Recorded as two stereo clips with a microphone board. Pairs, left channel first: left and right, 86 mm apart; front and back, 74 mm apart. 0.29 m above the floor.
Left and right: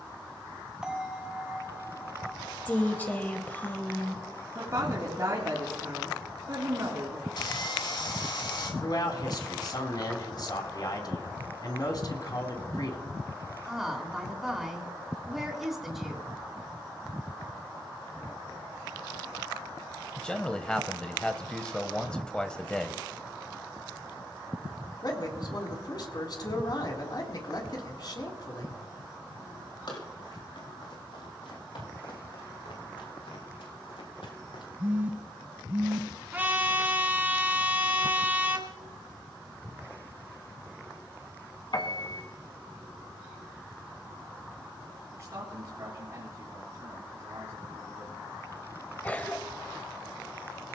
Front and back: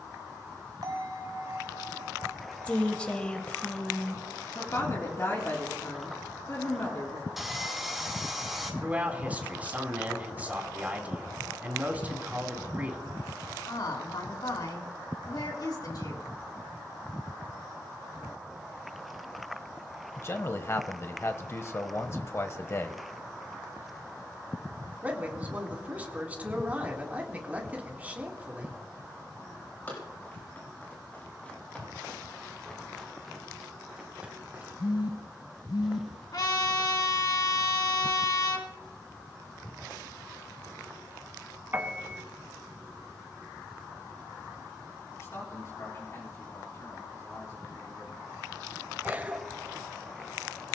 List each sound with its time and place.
0.8 s a bell: 170° right, 2 m
2.6 s a woman speaking: 55° left, 1.1 m
4.5 s a woman speaking: 45° right, 3 m
7.4 s sawing: 95° left, 3 m
8.8 s a man speaking: 115° left, 3 m
13.7 s a woman speaking: 5° right, 3 m
20.2 s a man speaking: 20° left, 1.1 m
25.0 s a man speaking: 115° left, 3 m
29.9 s running footsteps: 60° left, 8 m; by 34.7 s 115° left, 4 m
34.8 s a phone buzzing: 20° right, 1.1 m
36.3 s a trumpet: 25° right, 2 m
41.7 s a piano: 120° left, 2 m
45.2 s a man speaking: 40° right, 3.5 m
49.0 s a cough: 140° left, 1.1 m